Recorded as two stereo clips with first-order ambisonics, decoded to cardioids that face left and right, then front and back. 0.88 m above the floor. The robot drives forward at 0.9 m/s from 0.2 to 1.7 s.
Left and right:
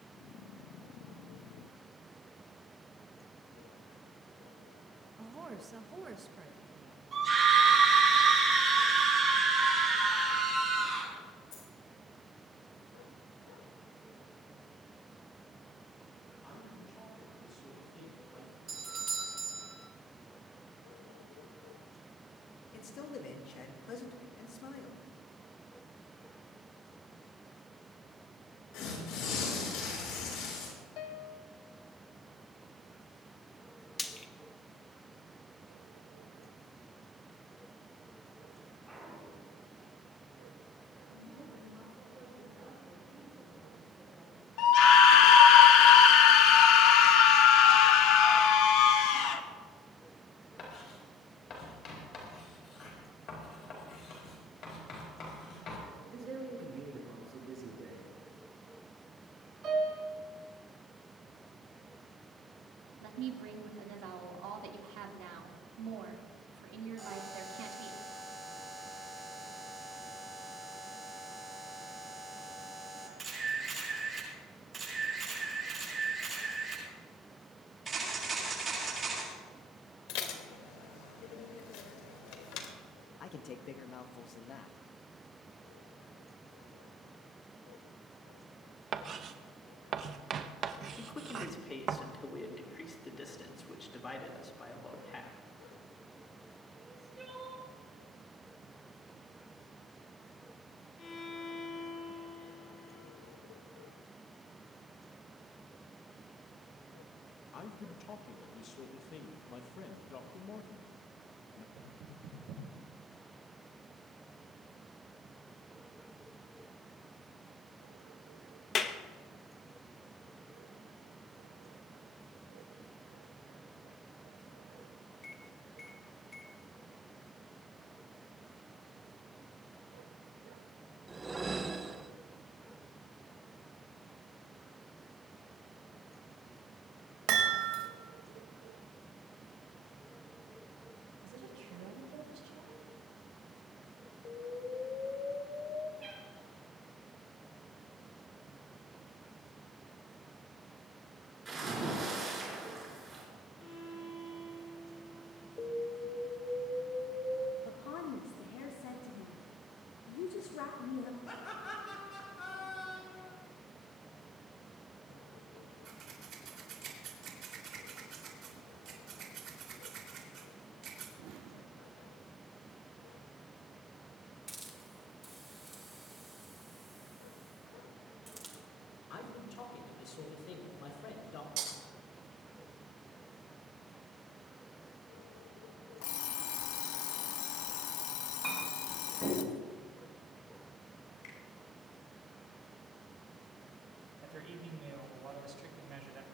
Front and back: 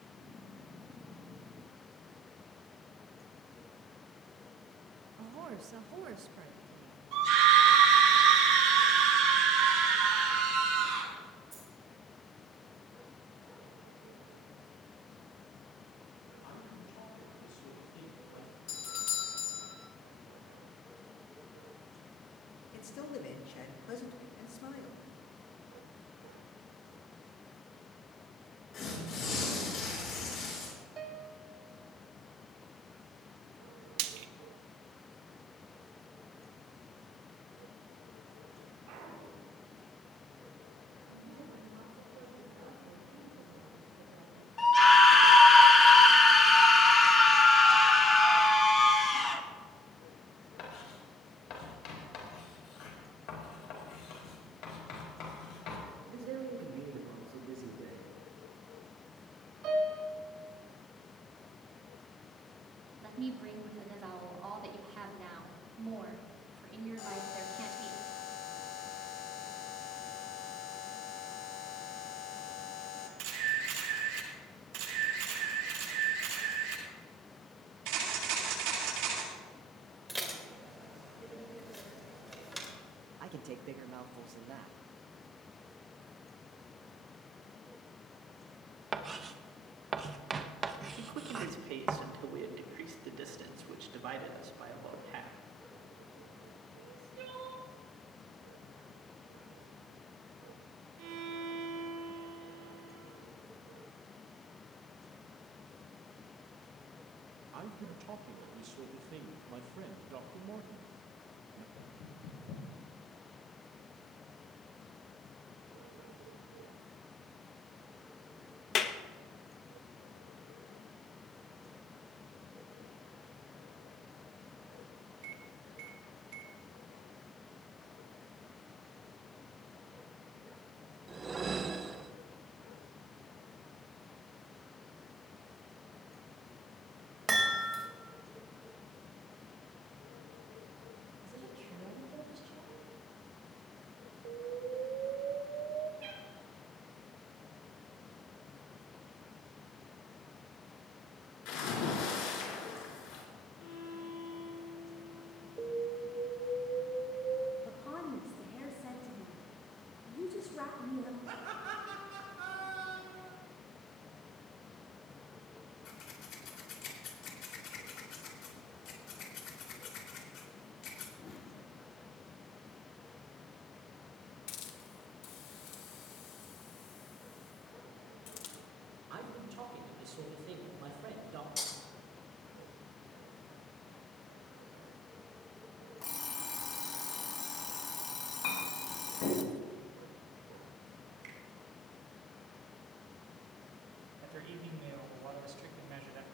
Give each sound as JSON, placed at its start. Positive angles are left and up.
{"t": 5.2, "sound": "a woman speaking", "azimuth_deg": -155, "distance_m": 0.9}
{"t": 7.1, "sound": "a scream", "azimuth_deg": -155, "distance_m": 7.5}
{"t": 11.5, "sound": "a dropped coin", "azimuth_deg": 110, "distance_m": 6.0}
{"t": 16.4, "sound": "a man speaking", "azimuth_deg": 10, "distance_m": 8.5}
{"t": 18.7, "sound": "a doorbell", "azimuth_deg": -20, "distance_m": 2.0}
{"t": 22.7, "sound": "a man speaking", "azimuth_deg": 40, "distance_m": 2.0}
{"t": 28.7, "sound": "tearing paper", "azimuth_deg": 55, "distance_m": 6.5}
{"t": 31.0, "sound": "a piano", "azimuth_deg": 120, "distance_m": 1.4}
{"t": 34.0, "sound": "frying", "azimuth_deg": 170, "distance_m": 0.8}
{"t": 38.9, "sound": "a clunk", "azimuth_deg": -175, "distance_m": 4.5}
{"t": 41.0, "sound": "a woman speaking", "azimuth_deg": -170, "distance_m": 4.0}
{"t": 44.6, "sound": "a scream", "azimuth_deg": 70, "distance_m": 1.9}
{"t": 50.6, "sound": "writing", "azimuth_deg": 35, "distance_m": 4.5}
{"t": 56.1, "sound": "a man speaking", "azimuth_deg": -150, "distance_m": 7.5}
{"t": 59.6, "sound": "a piano", "azimuth_deg": -145, "distance_m": 5.5}
{"t": 63.0, "sound": "a woman speaking", "azimuth_deg": -115, "distance_m": 2.0}
{"t": 67.0, "sound": "a buzzer", "azimuth_deg": -10, "distance_m": 3.0}
{"t": 73.2, "sound": "a camera shutter", "azimuth_deg": -165, "distance_m": 8.5}
{"t": 80.1, "sound": "dishes clattering", "azimuth_deg": 90, "distance_m": 2.5}
{"t": 83.2, "sound": "a man speaking", "azimuth_deg": 140, "distance_m": 0.7}
{"t": 88.9, "sound": "writing", "azimuth_deg": -125, "distance_m": 0.8}
{"t": 91.0, "sound": "a man speaking", "azimuth_deg": 165, "distance_m": 2.0}
{"t": 96.8, "sound": "crying", "azimuth_deg": -165, "distance_m": 2.0}
{"t": 101.0, "sound": "a violin", "azimuth_deg": 160, "distance_m": 3.0}
{"t": 107.5, "sound": "a man speaking", "azimuth_deg": 140, "distance_m": 1.0}
{"t": 111.8, "sound": "knocking", "azimuth_deg": -45, "distance_m": 8.0}
{"t": 118.8, "sound": "a clap", "azimuth_deg": 40, "distance_m": 0.9}
{"t": 125.2, "sound": "a microwave", "azimuth_deg": 165, "distance_m": 0.9}
{"t": 131.1, "sound": "a whoosh", "azimuth_deg": -145, "distance_m": 0.5}
{"t": 137.3, "sound": "a chime", "azimuth_deg": -105, "distance_m": 2.5}
{"t": 141.2, "sound": "a woman speaking", "azimuth_deg": -110, "distance_m": 5.0}
{"t": 144.2, "sound": "an explosion", "azimuth_deg": 150, "distance_m": 1.2}
{"t": 146.0, "sound": "a cat meowing", "azimuth_deg": -165, "distance_m": 7.0}
{"t": 151.4, "sound": "a splash", "azimuth_deg": -15, "distance_m": 5.0}
{"t": 153.6, "sound": "a violin", "azimuth_deg": 30, "distance_m": 7.0}
{"t": 155.6, "sound": "an alarm", "azimuth_deg": 135, "distance_m": 1.3}
{"t": 157.7, "sound": "a woman speaking", "azimuth_deg": 75, "distance_m": 1.6}
{"t": 161.2, "sound": "laughter", "azimuth_deg": 160, "distance_m": 7.5}
{"t": 165.8, "sound": "scissors", "azimuth_deg": -40, "distance_m": 3.0}
{"t": 171.2, "sound": "an explosion", "azimuth_deg": -65, "distance_m": 1.1}
{"t": 174.5, "sound": "a hiss", "azimuth_deg": -5, "distance_m": 1.7}
{"t": 179.1, "sound": "a man speaking", "azimuth_deg": 140, "distance_m": 3.5}
{"t": 181.6, "sound": "breaking glass", "azimuth_deg": -70, "distance_m": 6.0}
{"t": 186.0, "sound": "an alarm clock", "azimuth_deg": 70, "distance_m": 0.9}
{"t": 188.4, "sound": "a clink", "azimuth_deg": -5, "distance_m": 5.5}
{"t": 191.2, "sound": "a finger snap", "azimuth_deg": 135, "distance_m": 4.0}
{"t": 194.2, "sound": "a man speaking", "azimuth_deg": -150, "distance_m": 3.5}